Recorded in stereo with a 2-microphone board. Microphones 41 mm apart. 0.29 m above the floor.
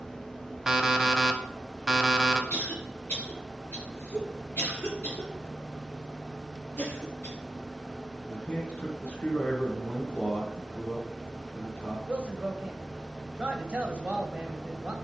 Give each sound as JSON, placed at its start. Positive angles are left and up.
{"t": 0.7, "sound": "an alarm clock", "side_deg": -10, "distance_m": 1.0}
{"t": 2.5, "sound": "a cough", "side_deg": 60, "distance_m": 4.5}
{"t": 8.3, "sound": "a man speaking", "side_deg": 35, "distance_m": 2.0}
{"t": 12.1, "sound": "a man speaking", "side_deg": -35, "distance_m": 1.1}